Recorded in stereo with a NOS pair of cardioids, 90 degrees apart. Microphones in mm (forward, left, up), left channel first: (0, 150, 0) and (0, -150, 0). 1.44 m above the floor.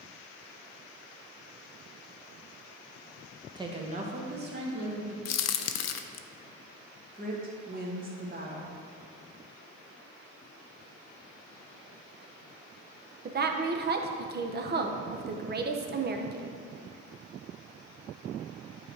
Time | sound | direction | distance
3.5 | a woman speaking | 10° right | 1.3 m
5.2 | a crack | 60° left | 0.6 m
7.1 | a woman speaking | 30° right | 2 m
13.2 | a woman speaking | 30° right | 0.9 m